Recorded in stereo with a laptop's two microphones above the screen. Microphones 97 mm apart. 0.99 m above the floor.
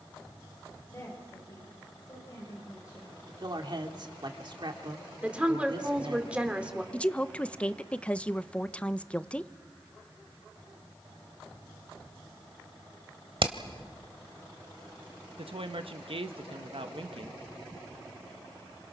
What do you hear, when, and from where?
0.9 s a woman speaking: 30° left (ahead or behind), 4.5 m; by 3.1 s 35° left (ahead or behind), 6 m
3.3 s a man speaking: 50° right (ahead or behind), 2.5 m
5.2 s a woman speaking: 10° right (ahead or behind), 3 m
6.9 s a woman speaking: 15° left (ahead or behind), 0.8 m
13.4 s hammering: 70° right (ahead or behind), 1.9 m
15.4 s a woman speaking: 70° right (ahead or behind), 1.0 m